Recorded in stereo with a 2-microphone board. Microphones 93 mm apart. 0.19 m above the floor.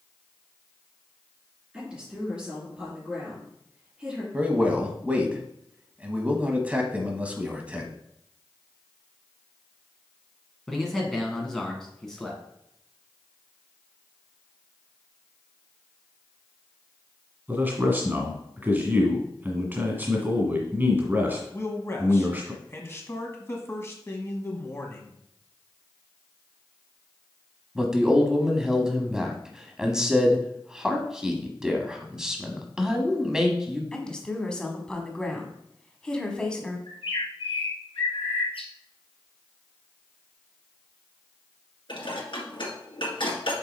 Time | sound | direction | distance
1.7 | a woman speaking | 10° right (ahead or behind) | 3 m
4.3 | a man speaking | 15° right (ahead or behind) | 1.0 m
10.7 | a man speaking | 5° left (ahead or behind) | 1.7 m
17.5 | a man speaking | 20° right (ahead or behind) | 1.4 m
21.5 | a man speaking | 30° left (ahead or behind) | 1.3 m
27.8 | a man speaking | 5° right (ahead or behind) | 1.0 m
33.9 | a woman speaking | 10° left (ahead or behind) | 1.2 m
36.9 | a bird | 85° left | 1.4 m
41.9 | dishes clattering | 65° left (ahead or behind) | 1.9 m